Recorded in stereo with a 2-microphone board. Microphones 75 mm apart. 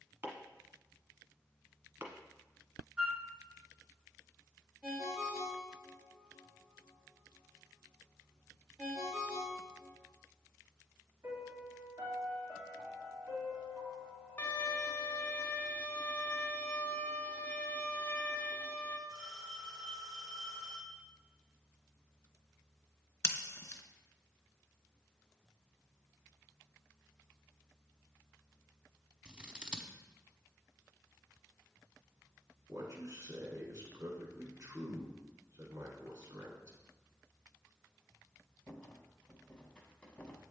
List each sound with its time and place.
0.2 s chopping: 35° right (ahead or behind), 1.2 m
3.0 s a flute: 15° right (ahead or behind), 0.7 m
4.8 s a ringtone: 10° right (ahead or behind), 2.5 m
11.2 s a piano: 40° right (ahead or behind), 3 m
14.4 s a violin: 30° left (ahead or behind), 1.4 m
19.1 s a phone ringing: 5° left (ahead or behind), 3 m
23.2 s scissors: 45° left (ahead or behind), 0.6 m
29.2 s scissors: 15° right (ahead or behind), 0.6 m
32.7 s a man speaking: 45° right (ahead or behind), 1.6 m
38.7 s a rattle: 15° left (ahead or behind), 0.8 m